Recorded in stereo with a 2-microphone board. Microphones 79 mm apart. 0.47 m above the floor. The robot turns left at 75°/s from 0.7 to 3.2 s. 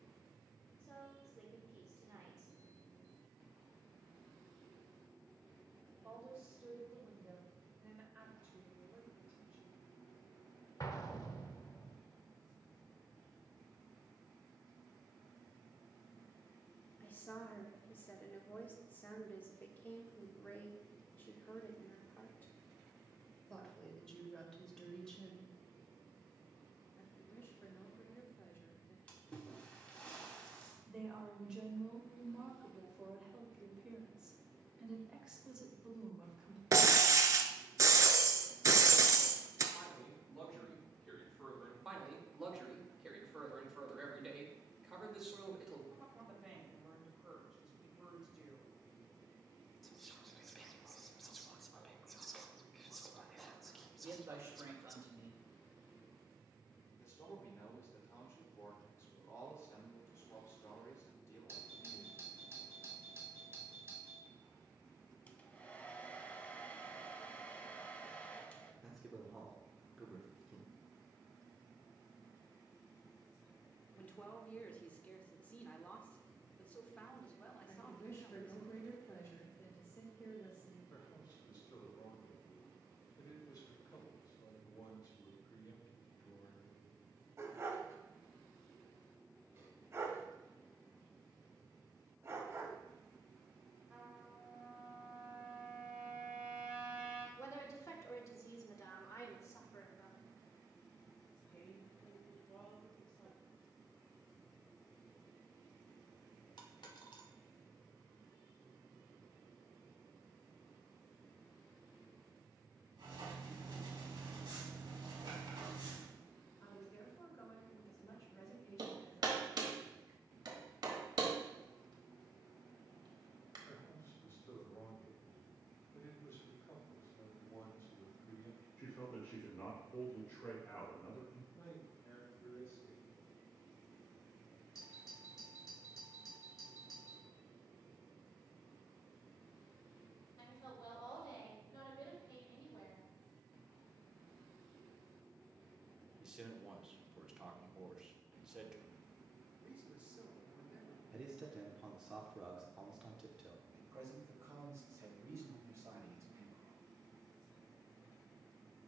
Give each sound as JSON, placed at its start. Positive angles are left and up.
{"t": 0.8, "sound": "a woman speaking", "azimuth_deg": 30, "distance_m": 0.9}
{"t": 6.0, "sound": "a woman speaking", "side_deg": -20, "distance_m": 0.9}
{"t": 10.8, "sound": "an explosion", "side_deg": 50, "distance_m": 0.6}
{"t": 17.0, "sound": "a woman speaking", "side_deg": 20, "distance_m": 0.7}
{"t": 23.5, "sound": "a woman speaking", "side_deg": 10, "distance_m": 1.5}
{"t": 27.0, "sound": "a woman speaking", "side_deg": 30, "distance_m": 1.0}
{"t": 29.1, "sound": "a splash", "side_deg": 15, "distance_m": 1.2}
{"t": 30.9, "sound": "a woman speaking", "side_deg": -10, "distance_m": 1.5}
{"t": 36.7, "sound": "breaking glass", "side_deg": -45, "distance_m": 0.6}
{"t": 39.7, "sound": "a man speaking", "side_deg": 0, "distance_m": 3.0}
{"t": 41.9, "sound": "a man speaking", "side_deg": -5, "distance_m": 1.6}
{"t": 45.9, "sound": "a woman speaking", "side_deg": -10, "distance_m": 2.0}
{"t": 49.8, "sound": "whispering", "side_deg": 0, "distance_m": 0.7}
{"t": 54.0, "sound": "a man speaking", "side_deg": -40, "distance_m": 1.5}
{"t": 57.0, "sound": "a man speaking", "side_deg": 40, "distance_m": 1.8}
{"t": 61.5, "sound": "a doorbell", "side_deg": -30, "distance_m": 1.9}
{"t": 65.3, "sound": "a hair dryer", "side_deg": 20, "distance_m": 0.6}
{"t": 68.8, "sound": "a man speaking", "side_deg": 0, "distance_m": 0.9}
{"t": 73.9, "sound": "a man speaking", "side_deg": 20, "distance_m": 0.9}
{"t": 77.7, "sound": "a woman speaking", "side_deg": 35, "distance_m": 1.1}
{"t": 80.9, "sound": "a man speaking", "side_deg": 60, "distance_m": 1.8}
{"t": 87.4, "sound": "a dog barking", "side_deg": -35, "distance_m": 1.0}
{"t": 93.9, "sound": "a trumpet", "side_deg": -20, "distance_m": 1.3}
{"t": 97.4, "sound": "a woman speaking", "side_deg": 40, "distance_m": 1.1}
{"t": 101.4, "sound": "a woman speaking", "side_deg": 15, "distance_m": 2.5}
{"t": 106.6, "sound": "a dropped coin", "side_deg": 75, "distance_m": 0.9}
{"t": 113.0, "sound": "writing", "side_deg": -75, "distance_m": 2.0}
{"t": 116.6, "sound": "a woman speaking", "side_deg": 50, "distance_m": 3.0}
{"t": 118.8, "sound": "hammering", "side_deg": -65, "distance_m": 1.2}
{"t": 123.7, "sound": "a man speaking", "side_deg": 35, "distance_m": 2.0}
{"t": 128.8, "sound": "a man speaking", "side_deg": 30, "distance_m": 1.2}
{"t": 131.5, "sound": "a man speaking", "side_deg": 30, "distance_m": 1.4}
{"t": 134.8, "sound": "a doorbell", "side_deg": 55, "distance_m": 3.5}
{"t": 140.4, "sound": "a woman speaking", "side_deg": 65, "distance_m": 2.5}
{"t": 146.2, "sound": "a man speaking", "side_deg": -10, "distance_m": 0.8}
{"t": 149.6, "sound": "a man speaking", "side_deg": -20, "distance_m": 1.2}
{"t": 151.1, "sound": "a man speaking", "side_deg": -10, "distance_m": 0.8}
{"t": 153.7, "sound": "a man speaking", "side_deg": -40, "distance_m": 1.7}